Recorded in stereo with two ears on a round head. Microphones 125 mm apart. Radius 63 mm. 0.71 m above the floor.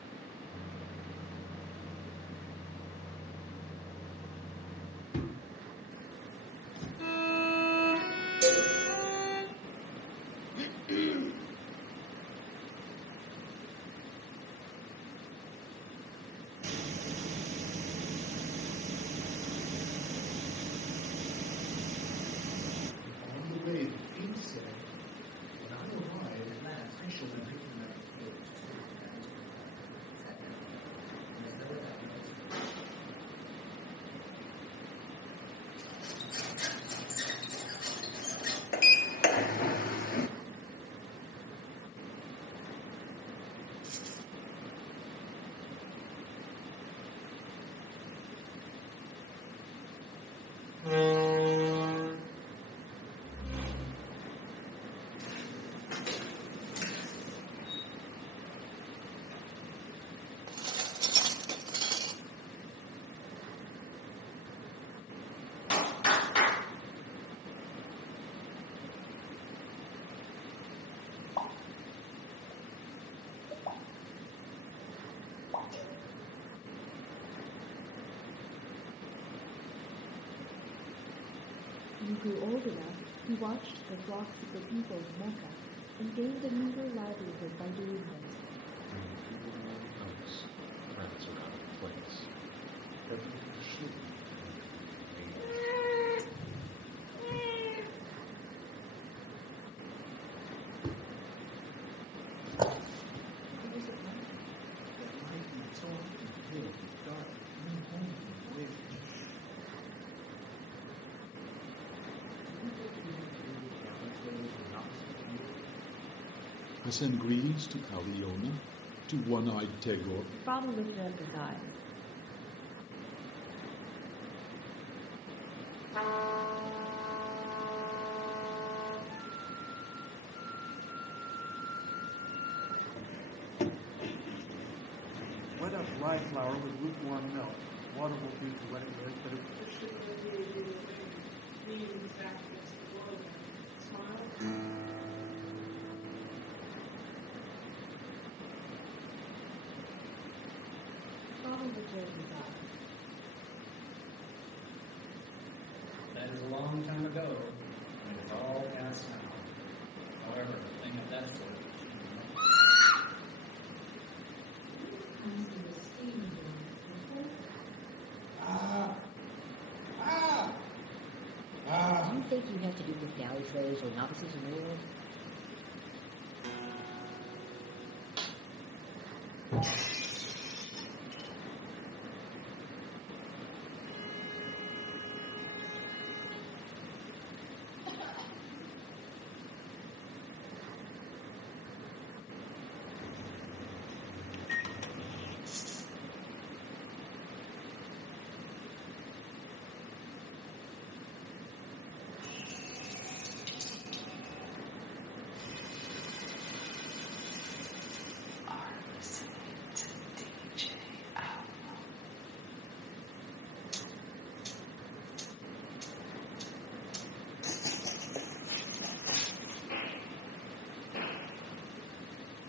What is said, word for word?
When he grew old enough, he watched the flocks of the people of Mecca and gained a meager livelihood by doing this. When the people wore coats, crowds were out of place. Everyone was shooting and How was it likely that life would so often filled with dark, new home and voyage? I send greetings to Aliona, to One-Eyed Tegor. Your father lifted up his eyes. Wet up rye flour with lukewarm milk. Water will do to wet it with, but it will... That is a long time ago, and it is all past now. However, a thing of that sort comes to the steam door. Ah! Ah! Ah! Do you think you have to do with galley slaves or novices in war?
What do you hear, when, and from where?
0.5 s a microwave: 25° left (ahead or behind), 0.8 m
5.1 s a thud: 50° left (ahead or behind), 1.5 m
7.0 s a violin: 80° left, 5 m
8.4 s a chime: 75° right (ahead or behind), 1.3 m
10.6 s throat clearing: 60° left (ahead or behind), 0.7 m
16.6 s a hiss: 50° right (ahead or behind), 0.7 m
23.0 s a man speaking: 70° left (ahead or behind), 3 m
26.5 s a man speaking: 75° left (ahead or behind), 4.5 m
32.5 s a gunshot: 35° left (ahead or behind), 2.5 m
35.8 s cutlery clinking: 75° left (ahead or behind), 6 m
38.7 s a sliding door: 70° left (ahead or behind), 0.7 m
43.8 s a dropped coin: 60° right (ahead or behind), 0.9 m
50.8 s a door slam: 10° right (ahead or behind), 1.5 m
55.2 s footsteps: 75° left (ahead or behind), 3.5 m; by 57.4 s 60° left (ahead or behind), 2 m
57.6 s a squeak: 60° left (ahead or behind), 2.0 m
60.5 s dishes clattering: 30° right (ahead or behind), 0.5 m
65.7 s a clap: 45° left (ahead or behind), 4 m
71.4 s a pop: 45° left (ahead or behind), 0.7 m
75.7 s a cowbell: 80° left, 5 m
82.0 s a woman speaking: 10° right (ahead or behind), 0.6 m
88.9 s a man speaking: 35° right (ahead or behind), 1.0 m
95.2 s a cat meowing: 65° left (ahead or behind), 0.7 m
100.8 s a thud: 30° right (ahead or behind), 1.2 m
103.5 s a man speaking: 25° right (ahead or behind), 1.1 m
108.9 s breathing: 65° left (ahead or behind), 3 m
112.5 s a man speaking: 5° left (ahead or behind), 2.0 m
116.8 s a man speaking: 30° left (ahead or behind), 0.5 m
120.3 s a woman speaking: 10° left (ahead or behind), 0.7 m
125.9 s a trumpet: 30° left (ahead or behind), 3.5 m
129.1 s a flute: 40° left (ahead or behind), 4.5 m
133.0 s cutlery clinking: 55° left (ahead or behind), 0.7 m
135.6 s a man speaking: 25° right (ahead or behind), 1.0 m
139.6 s a woman speaking: 75° left (ahead or behind), 3 m
144.4 s a guitar: 20° right (ahead or behind), 1.8 m
151.3 s a woman speaking: 30° right (ahead or behind), 0.9 m
156.1 s a man speaking: 50° left (ahead or behind), 3 m
162.4 s a scream: 30° left (ahead or behind), 1.5 m
164.7 s a woman speaking: 65° left (ahead or behind), 3 m
166.2 s keys jangling: 40° left (ahead or behind), 0.6 m
168.4 s a scream: 50° right (ahead or behind), 1.8 m
172.0 s a man speaking: 40° right (ahead or behind), 0.7 m
176.4 s a guitar: 50° right (ahead or behind), 0.5 m
178.2 s a snare drum: 30° right (ahead or behind), 0.6 m
179.5 s breaking glass: 60° left (ahead or behind), 4.5 m
183.8 s a violin: 60° left (ahead or behind), 5 m
187.8 s a cough: 30° left (ahead or behind), 1.3 m
193.0 s a microwave: 55° left (ahead or behind), 0.7 m
195.5 s a dropped coin: centre (ahead or behind), 1.6 m
202.2 s a running tap: 45° left (ahead or behind), 3.5 m
205.3 s crumpling: 35° left (ahead or behind), 5.5 m
208.5 s whispering: centre (ahead or behind), 2.5 m
213.7 s a dropped coin: centre (ahead or behind), 2 m
217.4 s running footsteps: 20° left (ahead or behind), 0.7 m; by 219.6 s 15° left (ahead or behind), 2.5 m
219.7 s a gunshot: 75° left (ahead or behind), 3.5 m